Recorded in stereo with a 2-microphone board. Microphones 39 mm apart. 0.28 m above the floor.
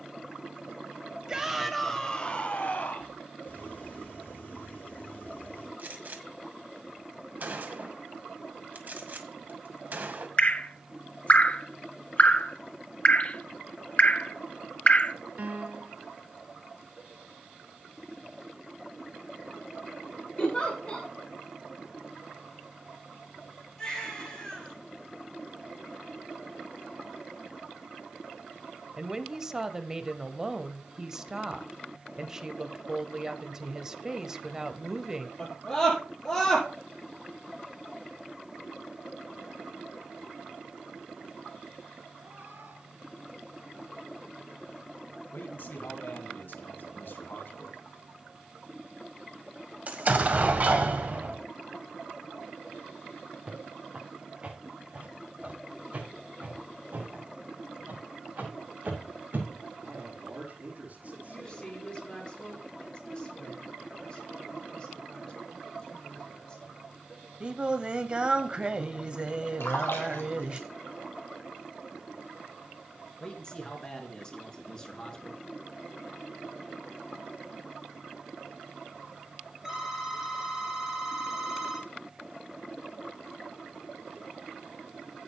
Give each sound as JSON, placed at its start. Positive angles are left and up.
{"t": 1.3, "sound": "a shout", "side_deg": -15, "distance_m": 1.1}
{"t": 3.4, "sound": "boiling", "side_deg": 60, "distance_m": 5.5}
{"t": 5.8, "sound": "a gunshot", "side_deg": -50, "distance_m": 1.8}
{"t": 10.4, "sound": "dripping", "side_deg": 40, "distance_m": 0.8}
{"t": 15.4, "sound": "a piano", "side_deg": -45, "distance_m": 1.2}
{"t": 20.4, "sound": "a giggle", "side_deg": 25, "distance_m": 5.0}
{"t": 23.8, "sound": "a baby crying", "side_deg": 20, "distance_m": 6.5}
{"t": 28.9, "sound": "a woman speaking", "side_deg": -15, "distance_m": 1.0}
{"t": 35.4, "sound": "a scream", "side_deg": 5, "distance_m": 5.5}
{"t": 42.1, "sound": "a cat meowing", "side_deg": -80, "distance_m": 3.0}
{"t": 45.3, "sound": "a man speaking", "side_deg": 60, "distance_m": 2.5}
{"t": 49.9, "sound": "an explosion", "side_deg": -40, "distance_m": 1.5}
{"t": 53.5, "sound": "footsteps", "side_deg": -25, "distance_m": 3.0}
{"t": 59.8, "sound": "a man speaking", "side_deg": -45, "distance_m": 6.5}
{"t": 61.3, "sound": "a woman speaking", "side_deg": 25, "distance_m": 6.0}
{"t": 67.4, "sound": "singing", "side_deg": -25, "distance_m": 1.2}
{"t": 69.6, "sound": "a splash", "side_deg": 65, "distance_m": 2.0}
{"t": 73.2, "sound": "a man speaking", "side_deg": 15, "distance_m": 3.0}
{"t": 79.6, "sound": "a phone ringing", "side_deg": -5, "distance_m": 9.0}